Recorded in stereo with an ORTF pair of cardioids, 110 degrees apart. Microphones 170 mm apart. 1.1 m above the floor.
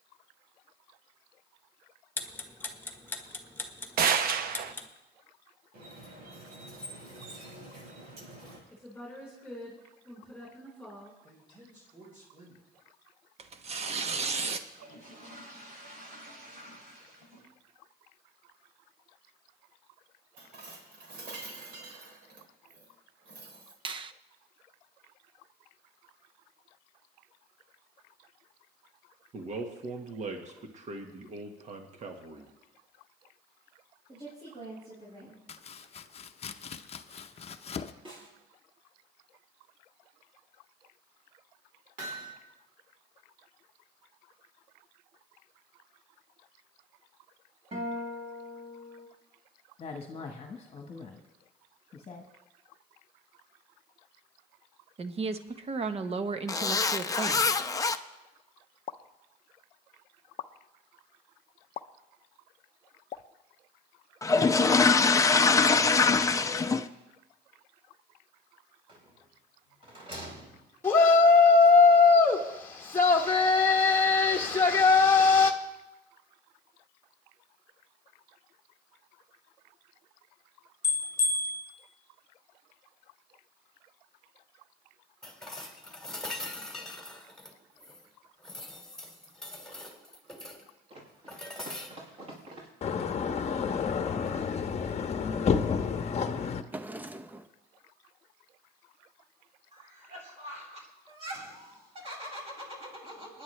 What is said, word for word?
If the butter is good, when put up in the fall, it tends towards splendid. The well-formed legs betrayed the old-time cavalry. The gypsy glanced at the ring. That is my house on the road, he said. Then he has put her on a lower intellectual plane.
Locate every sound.
2.2 s ticking: 15° left, 1.4 m
4.0 s a gunshot: 55° right, 0.9 m
5.7 s a squeak: 65° right, 9 m
8.7 s a woman speaking: straight ahead, 4 m
11.2 s a man speaking: 45° right, 4 m
13.4 s tearing paper: 35° right, 1.0 m
14.7 s a toilet flushing: 50° right, 9.5 m
20.4 s dishes clattering: 70° right, 3.5 m
23.9 s a finger snap: 30° right, 0.6 m
29.3 s a man speaking: 45° right, 1.5 m
34.1 s a woman speaking: 35° right, 6 m
35.5 s chopping: 35° left, 0.7 m
38.0 s a snare drum: 30° right, 8 m
42.0 s hammering: 50° right, 3.5 m
47.7 s a guitar: 35° right, 5.5 m
49.8 s a woman speaking: 35° left, 1.3 m
55.0 s a woman speaking: 35° right, 1.2 m
56.5 s a zipper: 20° left, 0.6 m
58.9 s a pop: 45° left, 0.6 m
64.2 s a toilet flushing: 20° left, 0.6 m
68.9 s a rattle: 30° right, 4.5 m
70.8 s a shout: 15° left, 1.2 m
80.8 s a bell: 15° left, 2.5 m
85.2 s dishes clattering: 5° left, 2.5 m
90.9 s running footsteps: 35° right, 5.5 m
92.8 s a door slam: 40° left, 0.9 m
96.7 s a drawer: 10° right, 0.6 m
99.7 s a cough: 40° right, 4 m
101.1 s laughter: 35° right, 6.5 m